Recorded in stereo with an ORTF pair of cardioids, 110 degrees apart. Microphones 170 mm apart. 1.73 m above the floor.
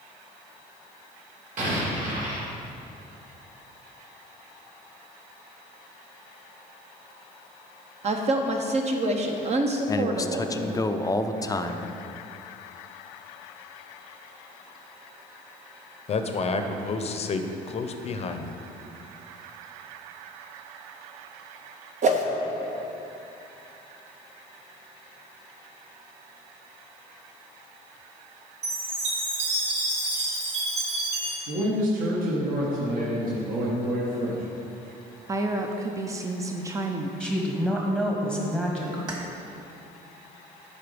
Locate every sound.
1.6 s an explosion: 55° right, 3 m
8.0 s a woman speaking: 45° right, 1.0 m
9.9 s a man speaking: 20° left, 0.5 m
16.1 s a man speaking: 45° left, 0.8 m
22.0 s a whoosh: 50° right, 0.9 m
28.6 s a chime: 45° right, 3 m
31.5 s a man speaking: 60° right, 1.8 m
35.3 s a woman speaking: 20° right, 0.6 m
37.2 s a woman speaking: 10° right, 1.3 m
39.1 s keys jangling: 25° right, 1.9 m